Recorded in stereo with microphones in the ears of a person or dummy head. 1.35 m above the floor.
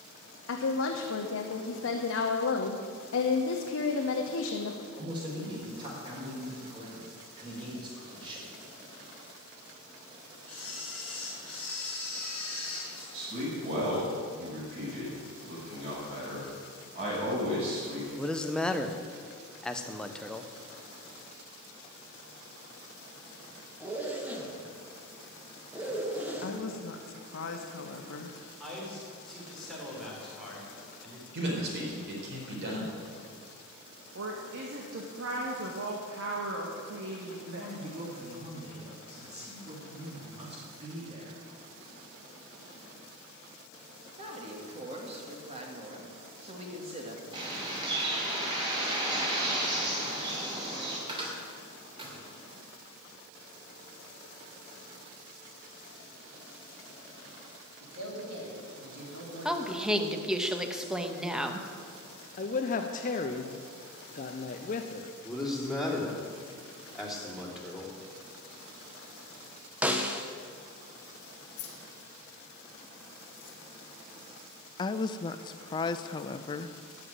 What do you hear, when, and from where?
0.5 s a woman speaking: 70° left (ahead or behind), 1.0 m
4.9 s a man speaking: 25° right (ahead or behind), 5 m
10.5 s a camera shutter: 5° left (ahead or behind), 5.5 m
13.1 s a man speaking: 35° right (ahead or behind), 6 m
18.2 s a man speaking: 5° left (ahead or behind), 0.7 m
23.8 s a zipper: 10° right (ahead or behind), 1.8 m
26.4 s a woman speaking: 65° left (ahead or behind), 1.2 m
28.6 s a man speaking: 5° left (ahead or behind), 3.5 m
31.3 s a man speaking: 60° right (ahead or behind), 4.5 m
34.1 s a woman speaking: 75° right (ahead or behind), 1.6 m
37.5 s a man speaking: 30° right (ahead or behind), 3 m
44.2 s a woman speaking: 35° right (ahead or behind), 2.5 m
47.3 s a bird: 30° right (ahead or behind), 4 m
51.1 s a cupboard door: 30° right (ahead or behind), 3 m
57.8 s a man speaking: 85° right, 4 m
59.5 s a woman speaking: 5° right (ahead or behind), 1.2 m
62.4 s a man speaking: 35° left (ahead or behind), 0.6 m
65.2 s a man speaking: centre (ahead or behind), 3 m
69.8 s a snare drum: 10° right (ahead or behind), 0.8 m
71.6 s keys jangling: 55° left (ahead or behind), 1.8 m
74.8 s a woman speaking: 25° left (ahead or behind), 0.6 m